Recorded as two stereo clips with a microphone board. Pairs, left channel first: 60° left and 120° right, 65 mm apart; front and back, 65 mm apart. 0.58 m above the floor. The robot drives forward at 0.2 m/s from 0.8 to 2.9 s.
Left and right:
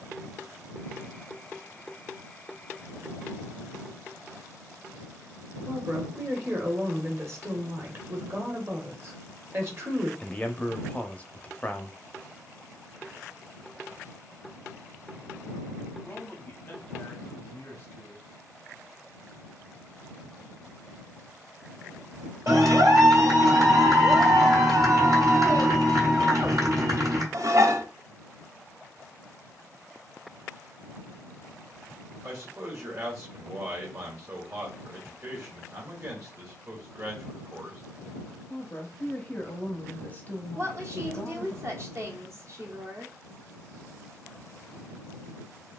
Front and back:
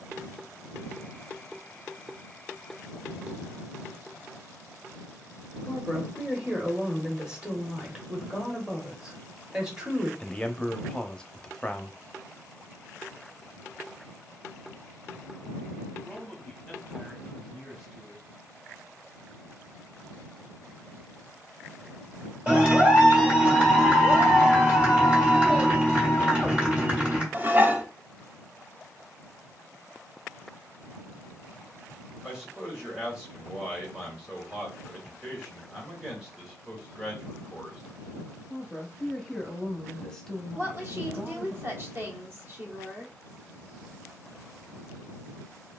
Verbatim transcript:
Barbara, we are here alone in the still night, with God above us, as truly... And the Emperor paused with a frown. The role of the Empire comes nearest to it. I suppose you're asking why, if I'm so hot for education, I'm against this postgraduate course. Barbara, we are here alone in the still night. What was she to do with such things? She roared.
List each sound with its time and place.
5.7 s a woman speaking: 105° right, 1.5 m
10.2 s a man speaking: 55° left, 0.6 m
16.0 s a man speaking: 95° left, 1.3 m
22.5 s a clap: 110° right, 2.0 m
27.3 s dishes clattering: 125° right, 0.6 m
32.2 s a man speaking: 100° right, 1.7 m
38.5 s a woman speaking: 70° left, 0.9 m
40.5 s a woman speaking: 140° right, 1.4 m